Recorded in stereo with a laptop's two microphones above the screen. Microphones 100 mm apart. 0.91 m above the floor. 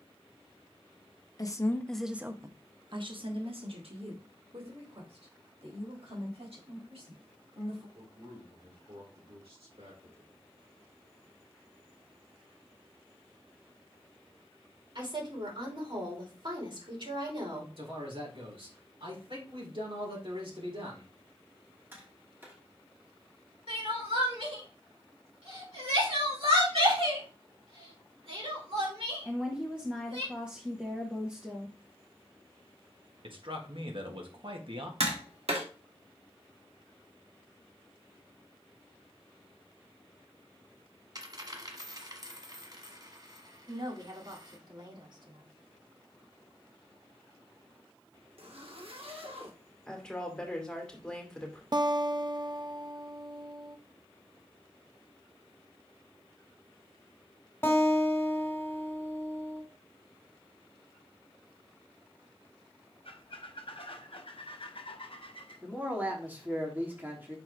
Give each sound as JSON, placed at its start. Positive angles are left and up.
{"t": 1.4, "sound": "a woman speaking", "side_deg": 40, "distance_m": 0.7}
{"t": 8.0, "sound": "a man speaking", "side_deg": -80, "distance_m": 3.0}
{"t": 14.9, "sound": "a woman speaking", "side_deg": -55, "distance_m": 4.0}
{"t": 17.8, "sound": "a man speaking", "side_deg": -60, "distance_m": 3.5}
{"t": 21.9, "sound": "tapping", "side_deg": -20, "distance_m": 2.5}
{"t": 23.7, "sound": "crying", "side_deg": -75, "distance_m": 4.0}
{"t": 29.2, "sound": "a woman speaking", "side_deg": -10, "distance_m": 0.8}
{"t": 33.2, "sound": "a man speaking", "side_deg": -55, "distance_m": 1.5}
{"t": 35.0, "sound": "tapping", "side_deg": -80, "distance_m": 1.7}
{"t": 41.1, "sound": "a dropped coin", "side_deg": -40, "distance_m": 1.3}
{"t": 43.7, "sound": "a woman speaking", "side_deg": -45, "distance_m": 2.0}
{"t": 48.4, "sound": "a zipper", "side_deg": -70, "distance_m": 1.2}
{"t": 49.9, "sound": "a woman speaking", "side_deg": 10, "distance_m": 2.0}
{"t": 51.7, "sound": "a guitar", "side_deg": -45, "distance_m": 0.5}
{"t": 57.6, "sound": "a guitar", "side_deg": 25, "distance_m": 1.3}
{"t": 63.0, "sound": "a squeak", "side_deg": 60, "distance_m": 0.7}
{"t": 65.6, "sound": "a man speaking", "side_deg": -20, "distance_m": 2.5}